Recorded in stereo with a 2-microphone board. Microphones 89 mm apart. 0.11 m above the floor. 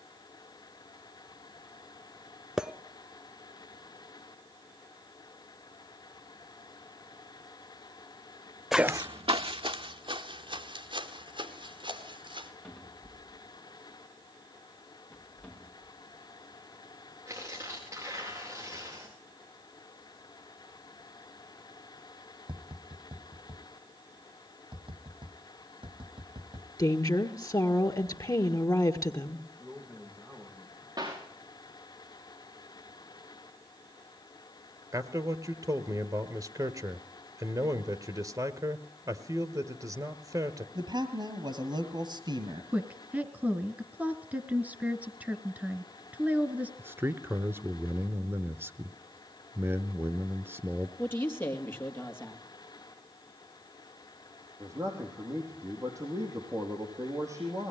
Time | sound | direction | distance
2.6 | a clink | 5° right (ahead or behind) | 0.8 m
8.7 | footsteps | centre (ahead or behind) | 0.6 m
12.6 | a cupboard door | 10° left (ahead or behind) | 5 m
17.3 | tearing paper | 30° right (ahead or behind) | 7.5 m
22.5 | tapping | 70° right (ahead or behind) | 2.5 m
26.8 | a woman speaking | 45° left (ahead or behind) | 1.7 m
29.6 | a man speaking | 10° right (ahead or behind) | 10 m
31.0 | a clap | 45° right (ahead or behind) | 9 m
34.9 | a man speaking | 40° right (ahead or behind) | 1.6 m
40.8 | a man speaking | 55° right (ahead or behind) | 2.5 m
42.7 | a woman speaking | 15° right (ahead or behind) | 1.5 m
46.8 | a man speaking | 30° right (ahead or behind) | 1.1 m
51.0 | a woman speaking | 25° left (ahead or behind) | 3.5 m
54.6 | a man speaking | 35° right (ahead or behind) | 4 m